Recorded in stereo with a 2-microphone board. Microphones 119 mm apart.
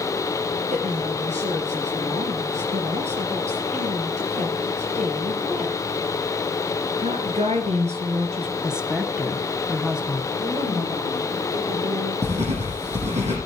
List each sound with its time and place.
0.7 s a woman speaking: 75° right (ahead or behind), 4 m
7.0 s a woman speaking: 70° right (ahead or behind), 4 m
8.6 s a woman speaking: 5° right (ahead or behind), 2 m
10.3 s a woman speaking: 70° right (ahead or behind), 7 m
12.2 s writing: 70° right (ahead or behind), 6 m